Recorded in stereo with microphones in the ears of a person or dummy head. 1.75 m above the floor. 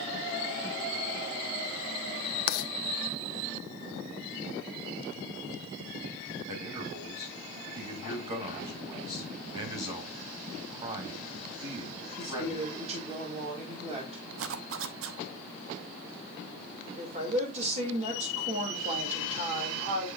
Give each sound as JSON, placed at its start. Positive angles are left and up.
{"t": 2.5, "sound": "writing", "side_deg": 50, "distance_m": 1.0}
{"t": 6.5, "sound": "a man speaking", "side_deg": -30, "distance_m": 3.0}
{"t": 12.2, "sound": "a woman speaking", "side_deg": -35, "distance_m": 2.5}
{"t": 14.4, "sound": "a zipper", "side_deg": -80, "distance_m": 1.0}
{"t": 17.0, "sound": "a woman speaking", "side_deg": -40, "distance_m": 3.0}